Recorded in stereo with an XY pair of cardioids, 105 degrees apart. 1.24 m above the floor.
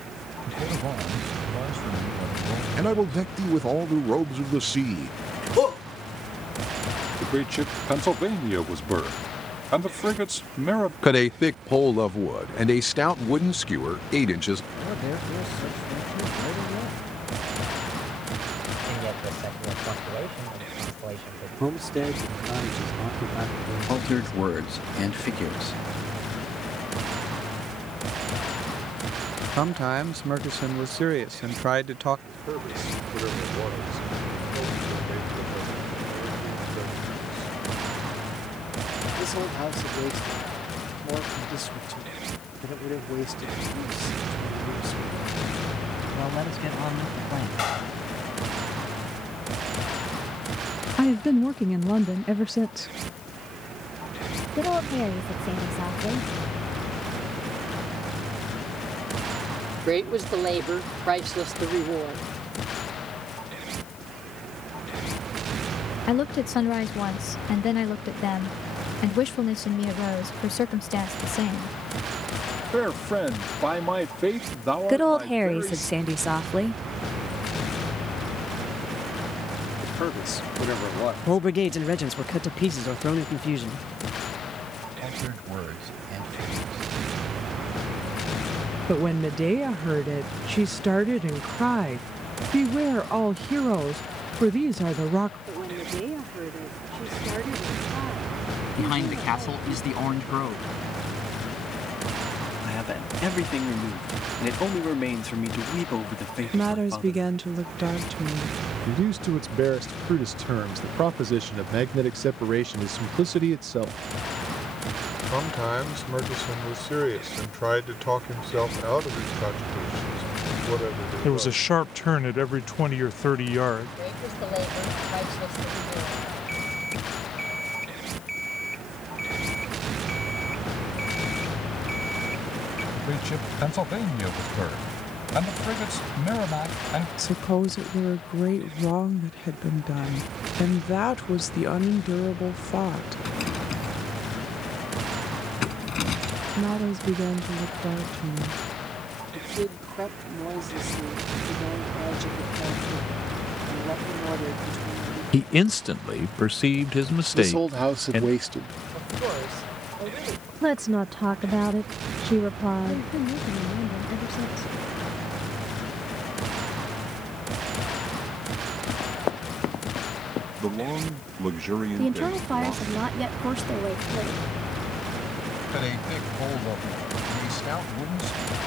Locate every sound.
0.5 s a man speaking: 60° right
2.8 s a man speaking: 25° right
5.6 s a shout: 50° left
7.2 s a man speaking: 5° right
11.0 s a man speaking: 25° left
14.7 s a man speaking: 65° left
18.9 s a man speaking: 50° right
21.6 s a man speaking: 15° right
23.9 s a man speaking: 50° left
29.6 s a man speaking: 65° right
32.3 s a man speaking: 70° right
39.2 s a man speaking: 70° left
46.1 s a man speaking: 65° left
47.6 s a clap: 55° left
51.0 s a woman speaking: 5° left
54.5 s a woman speaking: 25° left
59.9 s a woman speaking: 45° right
66.1 s a woman speaking: 70° left
72.7 s a man speaking: 10° right
74.9 s a woman speaking: 5° right
79.8 s a man speaking: 65° left
81.3 s a man speaking: 45° left
85.0 s a man speaking: 70° right
88.9 s a woman speaking: 20° right
95.5 s a woman speaking: 40° right
98.8 s a man speaking: 70° left
102.6 s a man speaking: 40° left
106.5 s a woman speaking: 30° right
108.9 s a man speaking: 65° right
115.3 s a man speaking: straight ahead
121.2 s a man speaking: 55° left
124.0 s a woman speaking: 55° left
126.5 s an alarm clock: 10° right
132.9 s a man speaking: 40° left
137.2 s a woman speaking: 60° left
143.2 s a rattle: 50° left
146.6 s a woman speaking: 40° right
149.3 s a woman speaking: 30° right
155.3 s a man speaking: 30° left
157.3 s a man speaking: 30° right
158.9 s a woman speaking: 70° right
160.6 s a woman speaking: 20° right
162.9 s a woman speaking: 70° left
168.9 s running footsteps: 65° left
170.6 s a man speaking: 30° right
172.0 s a woman speaking: 25° right
175.7 s a man speaking: 55° left